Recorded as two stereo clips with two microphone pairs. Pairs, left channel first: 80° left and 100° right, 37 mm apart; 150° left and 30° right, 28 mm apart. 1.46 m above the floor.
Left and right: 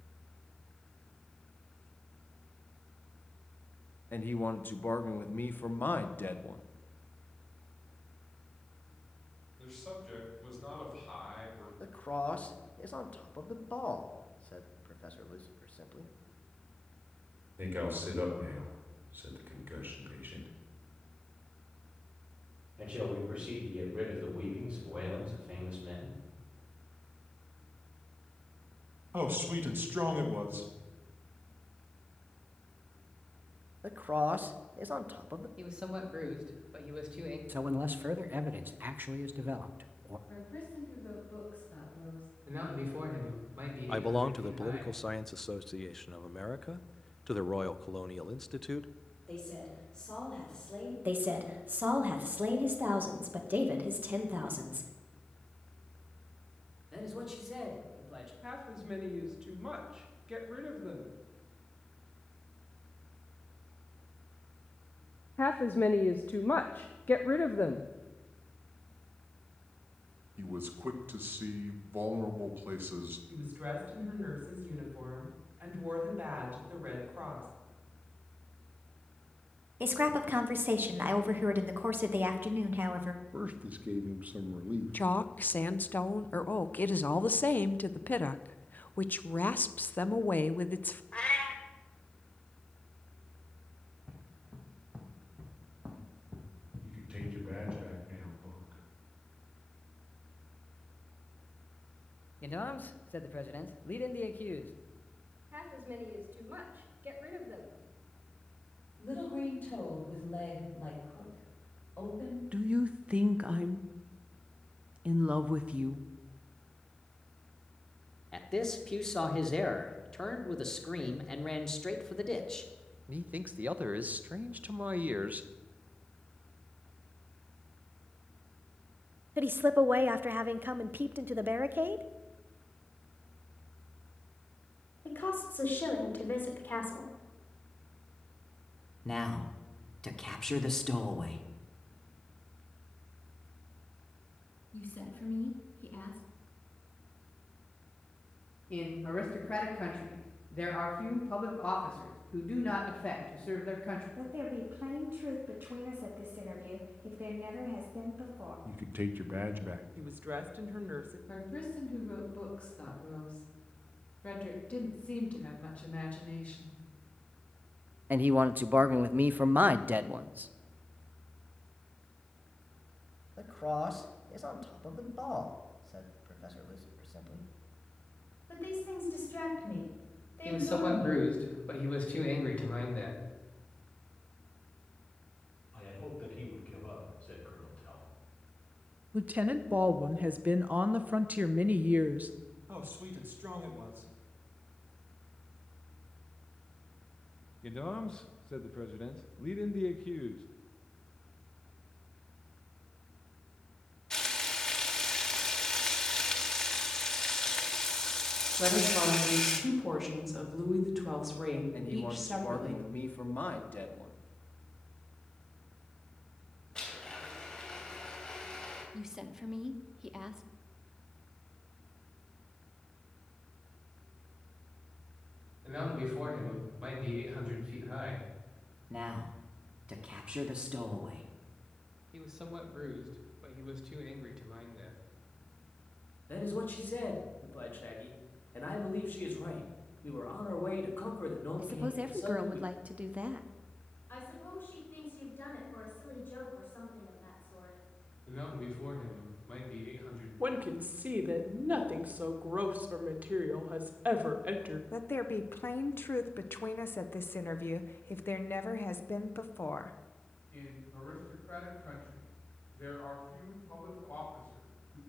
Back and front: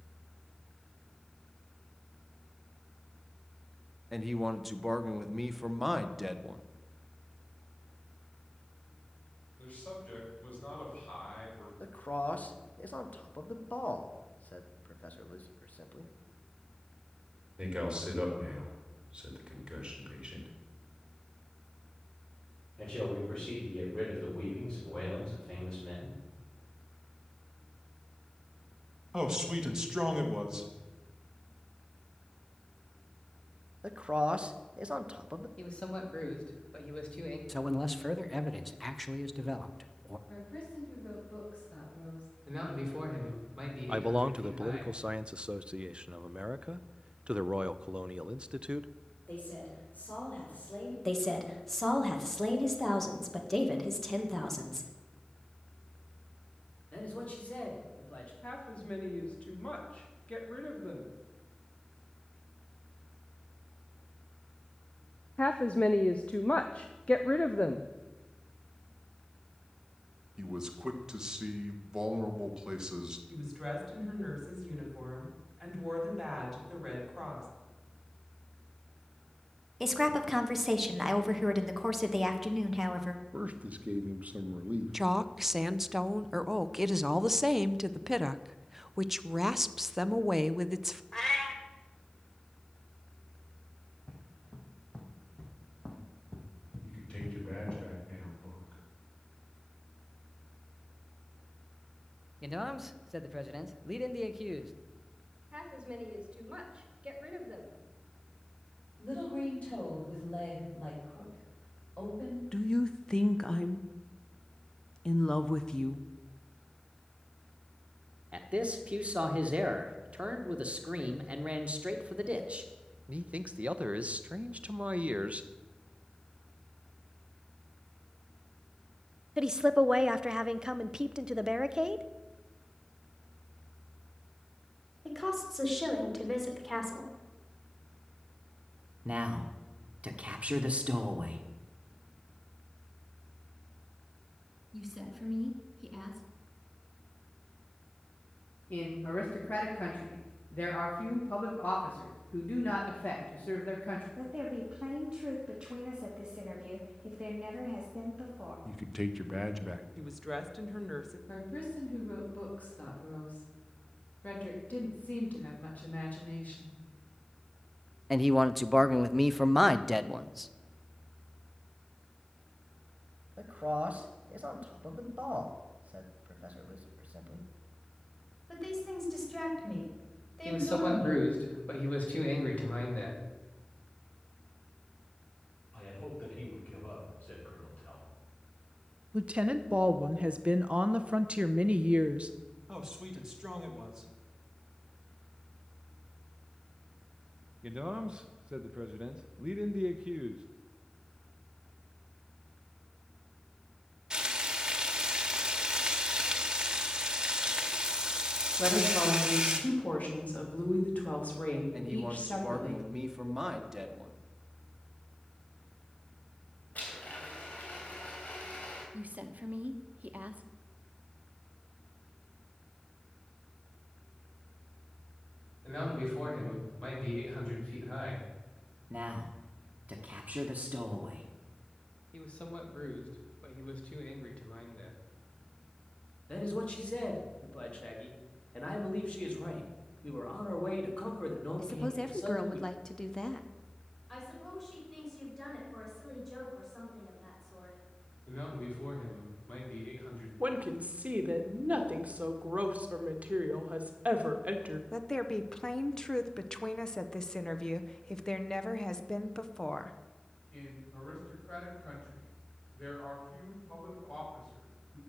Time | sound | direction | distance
4.1 | a man speaking | 55° left | 0.9 m
9.6 | a man speaking | 165° left | 5.5 m
11.8 | a man speaking | 130° left | 1.2 m
17.6 | a man speaking | 90° right | 4 m
22.8 | a man speaking | 155° right | 5.5 m
29.1 | a man speaking | 100° right | 2 m
33.8 | a man speaking | 80° right | 1.0 m
35.6 | a man speaking | 160° right | 2.5 m
37.5 | a man speaking | 125° right | 0.9 m
40.3 | a woman speaking | 115° left | 7 m
42.5 | a man speaking | 115° right | 4 m
43.9 | a man speaking | straight ahead | 0.5 m
49.3 | a woman speaking | 150° left | 4.5 m
51.0 | a woman speaking | 130° right | 1.9 m
56.9 | a man speaking | straight behind | 3.5 m
58.4 | a woman speaking | 170° right | 2.5 m
65.4 | a woman speaking | 105° left | 0.6 m
70.4 | a man speaking | 100° right | 1.6 m
73.3 | a woman speaking | 125° right | 4.5 m
79.8 | a woman speaking | 115° right | 1.3 m
83.3 | a man speaking | 55° right | 1.1 m
84.9 | a woman speaking | 45° left | 0.6 m
91.1 | a cat meowing | 95° left | 1.4 m
93.9 | footsteps | 165° right | 3.5 m
96.8 | a man speaking | 160° right | 7 m
102.4 | a man speaking | 50° left | 0.9 m
105.5 | a woman speaking | 85° right | 2.5 m
109.0 | a woman speaking | 115° left | 8 m
112.5 | a woman speaking | 150° right | 0.6 m
118.3 | a man speaking | 5° left | 1.1 m
123.1 | a man speaking | 60° right | 0.8 m
129.4 | a woman speaking | 95° right | 0.6 m
135.1 | a woman speaking | 60° left | 2.5 m
139.1 | a man speaking | 5° left | 1.1 m
144.7 | a woman speaking | 55° left | 3 m
148.7 | a man speaking | 135° left | 1.9 m
154.2 | a woman speaking | 85° right | 2 m
158.7 | a man speaking | 115° right | 1.1 m
160.0 | a woman speaking | 125° right | 1.3 m
161.3 | a woman speaking | 130° left | 3 m
168.1 | a man speaking | 115° right | 0.6 m
173.4 | a man speaking | 5° right | 1.3 m
178.5 | a woman speaking | 75° left | 6 m
180.4 | a man speaking | 125° left | 3 m
185.7 | a man speaking | 135° left | 7.5 m
189.1 | a woman speaking | 65° right | 0.7 m
192.7 | a man speaking | 100° right | 2.5 m
197.6 | a man speaking | 20° left | 0.7 m
204.1 | frying | 20° left | 1.4 m
208.6 | a woman speaking | 175° left | 3 m
211.7 | a man speaking | 45° left | 1.4 m
216.8 | a blender | 145° left | 3 m
218.9 | a woman speaking | 25° right | 1.0 m
225.6 | a man speaking | 160° right | 7 m
228.9 | a man speaking | 60° right | 1.3 m
232.1 | a man speaking | 175° right | 2 m
236.3 | a man speaking | 105° left | 2.5 m
241.6 | a woman speaking | 150° right | 0.7 m
244.1 | a woman speaking | 75° left | 5 m
248.3 | a man speaking | 135° left | 4 m
250.4 | a woman speaking | 60° right | 1.5 m
254.9 | a woman speaking | 80° left | 0.9 m
260.5 | a man speaking | 105° left | 7 m